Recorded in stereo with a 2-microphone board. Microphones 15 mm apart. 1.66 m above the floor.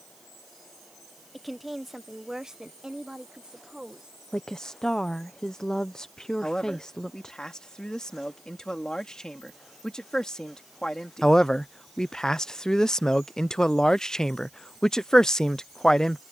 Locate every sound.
1.3 s a woman speaking: centre (ahead or behind); by 4.1 s 85° right
4.3 s a woman speaking: 40° left (ahead or behind)
6.4 s a man speaking: 50° left (ahead or behind)
11.2 s a man speaking: 35° left (ahead or behind)